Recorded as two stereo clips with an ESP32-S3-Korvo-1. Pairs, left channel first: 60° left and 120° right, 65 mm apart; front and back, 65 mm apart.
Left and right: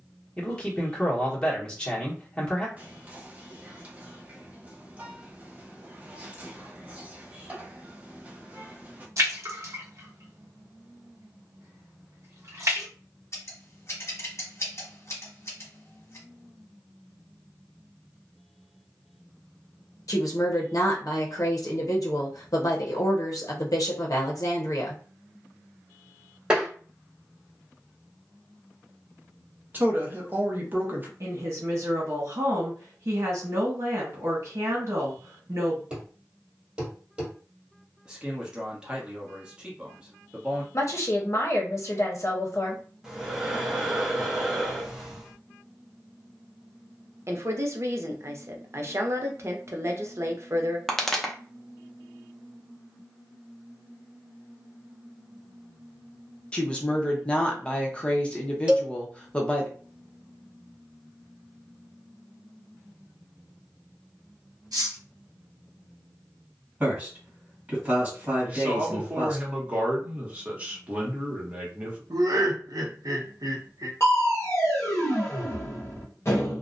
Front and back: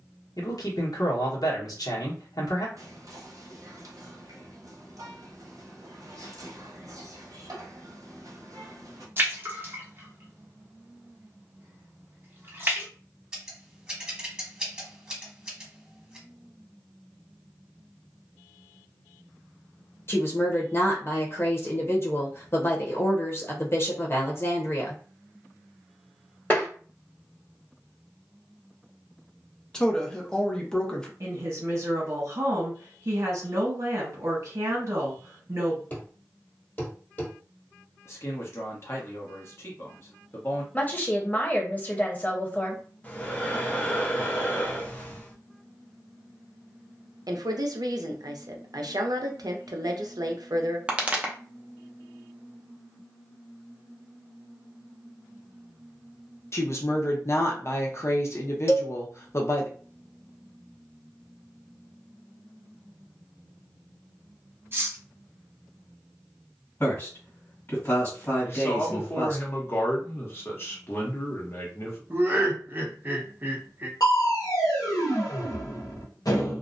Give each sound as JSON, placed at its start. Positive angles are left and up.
{"t": 0.4, "sound": "a man speaking", "azimuth_deg": -15, "distance_m": 1.0}
{"t": 2.8, "sound": "whispering", "azimuth_deg": 175, "distance_m": 0.8}
{"t": 9.2, "sound": "a splash", "azimuth_deg": -135, "distance_m": 0.8}
{"t": 13.3, "sound": "scissors", "azimuth_deg": 105, "distance_m": 0.9}
{"t": 20.1, "sound": "a woman speaking", "azimuth_deg": 45, "distance_m": 0.6}
{"t": 26.5, "sound": "tapping", "azimuth_deg": -45, "distance_m": 1.0}
{"t": 29.7, "sound": "a woman speaking", "azimuth_deg": -75, "distance_m": 0.7}
{"t": 31.2, "sound": "a woman speaking", "azimuth_deg": -150, "distance_m": 1.3}
{"t": 35.9, "sound": "a thud", "azimuth_deg": -50, "distance_m": 1.7}
{"t": 38.0, "sound": "a man speaking", "azimuth_deg": -45, "distance_m": 0.9}
{"t": 40.7, "sound": "a woman speaking", "azimuth_deg": 55, "distance_m": 0.8}
{"t": 43.0, "sound": "breathing", "azimuth_deg": -50, "distance_m": 0.6}
{"t": 47.3, "sound": "a woman speaking", "azimuth_deg": -165, "distance_m": 0.6}
{"t": 50.9, "sound": "a pop", "azimuth_deg": 140, "distance_m": 0.5}
{"t": 56.5, "sound": "a woman speaking", "azimuth_deg": -5, "distance_m": 0.7}
{"t": 58.7, "sound": "a cowbell", "azimuth_deg": -50, "distance_m": 0.7}
{"t": 64.7, "sound": "cutlery clinking", "azimuth_deg": -125, "distance_m": 0.8}
{"t": 66.8, "sound": "a man speaking", "azimuth_deg": -60, "distance_m": 1.6}
{"t": 68.5, "sound": "a man speaking", "azimuth_deg": -55, "distance_m": 1.0}
{"t": 72.1, "sound": "laughter", "azimuth_deg": -125, "distance_m": 0.8}
{"t": 74.0, "sound": "crushing", "azimuth_deg": 15, "distance_m": 0.9}